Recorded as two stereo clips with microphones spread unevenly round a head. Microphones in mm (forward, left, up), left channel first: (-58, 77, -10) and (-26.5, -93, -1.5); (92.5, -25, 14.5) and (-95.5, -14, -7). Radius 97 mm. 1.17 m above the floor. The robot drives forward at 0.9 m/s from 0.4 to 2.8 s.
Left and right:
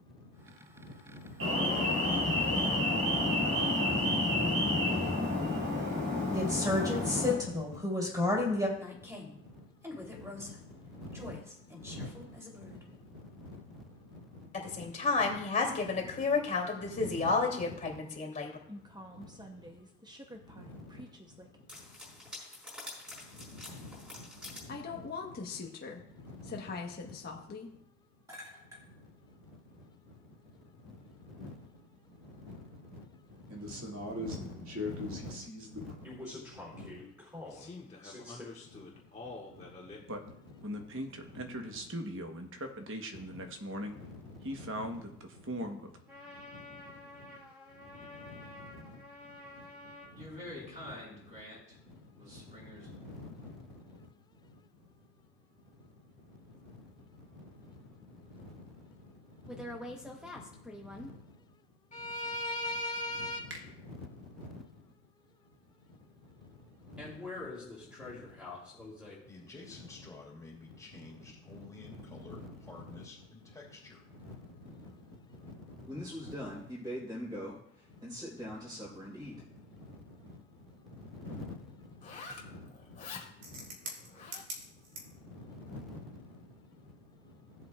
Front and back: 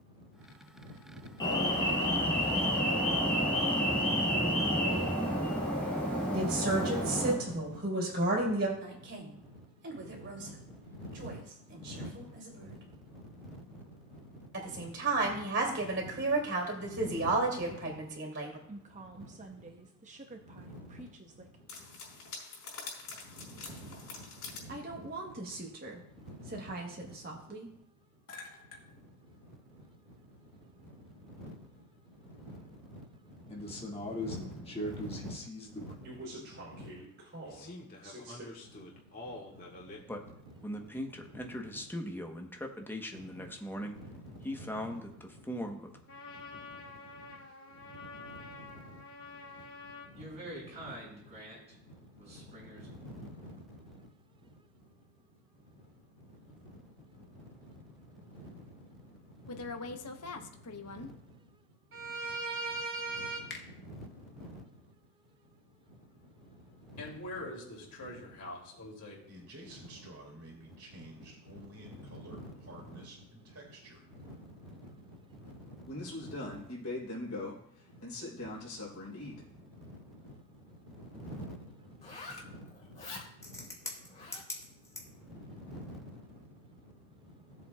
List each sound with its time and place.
1.4 s an alarm: 75° right, 5 m; by 7.3 s 90° right, 4.5 m
6.3 s a woman speaking: 145° right, 4.5 m
8.8 s a woman speaking: 155° right, 3.5 m
14.5 s a woman speaking: 145° left, 3 m
18.7 s a woman speaking: 145° right, 0.8 m
21.7 s frying: 5° left, 4.5 m
24.7 s a woman speaking: 130° left, 1.3 m
28.3 s a clink: 5° right, 2 m
33.5 s a man speaking: 65° right, 2.5 m
36.0 s a man speaking: 150° right, 4 m
37.4 s a man speaking: 45° left, 1.5 m
40.1 s a man speaking: 85° right, 1.2 m
46.1 s a trumpet: 5° left, 3 m
50.1 s a man speaking: 130° right, 6.5 m
59.5 s a woman speaking: 5° left, 1.0 m
61.9 s a violin: 150° left, 1.8 m
63.5 s a finger snap: 40° right, 1.2 m
67.0 s a man speaking: 5° left, 3 m
69.3 s a man speaking: 175° left, 3 m
75.9 s a man speaking: 10° right, 4 m
82.0 s a zipper: 45° left, 1.5 m
83.4 s a crack: 75° right, 2.5 m